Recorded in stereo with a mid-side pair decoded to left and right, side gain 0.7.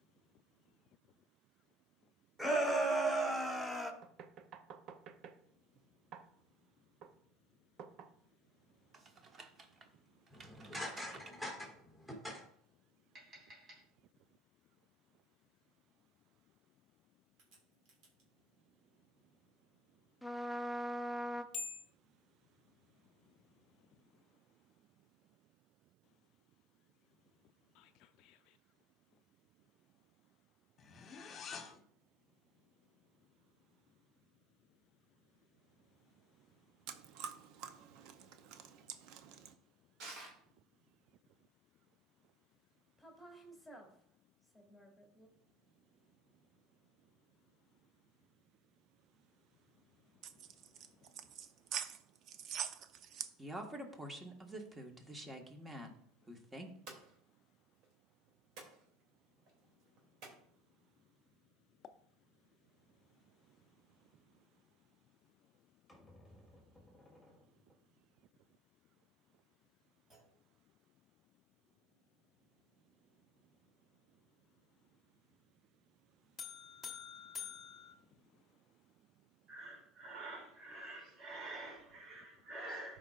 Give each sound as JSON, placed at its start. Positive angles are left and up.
{"t": 2.4, "sound": "a shout", "azimuth_deg": -10, "distance_m": 4.0}
{"t": 4.0, "sound": "knocking", "azimuth_deg": -50, "distance_m": 0.6}
{"t": 8.9, "sound": "typing on a keyboard", "azimuth_deg": -30, "distance_m": 1.0}
{"t": 10.3, "sound": "dishes clattering", "azimuth_deg": -5, "distance_m": 2.5}
{"t": 13.2, "sound": "tapping", "azimuth_deg": -30, "distance_m": 3.0}
{"t": 17.4, "sound": "a crack", "azimuth_deg": -60, "distance_m": 3.0}
{"t": 20.2, "sound": "a trumpet", "azimuth_deg": 0, "distance_m": 0.6}
{"t": 21.5, "sound": "a bell", "azimuth_deg": 35, "distance_m": 1.0}
{"t": 27.8, "sound": "whispering", "azimuth_deg": 65, "distance_m": 0.7}
{"t": 30.8, "sound": "a zipper", "azimuth_deg": 40, "distance_m": 1.2}
{"t": 36.9, "sound": "chewing", "azimuth_deg": -65, "distance_m": 0.7}
{"t": 40.0, "sound": "crushing", "azimuth_deg": -55, "distance_m": 3.0}
{"t": 43.0, "sound": "a woman speaking", "azimuth_deg": 5, "distance_m": 2.5}
{"t": 50.2, "sound": "tearing paper", "azimuth_deg": -50, "distance_m": 0.6}
{"t": 53.4, "sound": "a woman speaking", "azimuth_deg": -15, "distance_m": 1.5}
{"t": 56.9, "sound": "hammering", "azimuth_deg": -60, "distance_m": 2.5}
{"t": 61.8, "sound": "a pop", "azimuth_deg": 45, "distance_m": 0.5}
{"t": 65.9, "sound": "a squeak", "azimuth_deg": 0, "distance_m": 3.0}
{"t": 70.1, "sound": "a clunk", "azimuth_deg": -25, "distance_m": 3.5}
{"t": 76.4, "sound": "a buzzer", "azimuth_deg": 25, "distance_m": 1.2}
{"t": 79.5, "sound": "breathing", "azimuth_deg": -45, "distance_m": 5.0}